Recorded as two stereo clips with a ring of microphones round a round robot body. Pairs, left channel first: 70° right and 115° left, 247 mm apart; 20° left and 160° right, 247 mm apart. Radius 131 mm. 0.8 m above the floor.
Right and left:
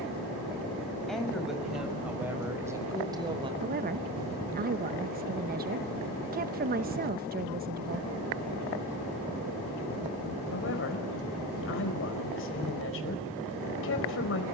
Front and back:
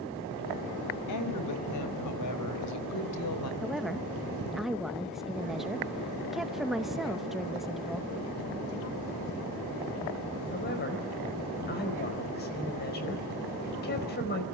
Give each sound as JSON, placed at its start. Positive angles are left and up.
{"t": 1.1, "sound": "a woman speaking", "azimuth_deg": 20, "distance_m": 4.5}
{"t": 3.6, "sound": "a woman speaking", "azimuth_deg": 115, "distance_m": 0.7}
{"t": 10.5, "sound": "a woman speaking", "azimuth_deg": -30, "distance_m": 5.0}